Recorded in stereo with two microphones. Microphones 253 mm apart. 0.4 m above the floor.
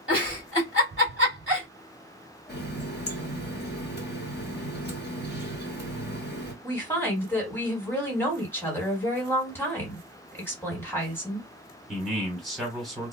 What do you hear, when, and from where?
0.1 s a giggle: 50° left (ahead or behind), 1.7 m
2.5 s a running tap: 40° left (ahead or behind), 0.9 m
6.6 s a woman speaking: 10° left (ahead or behind), 1.5 m
11.9 s a man speaking: centre (ahead or behind), 1.4 m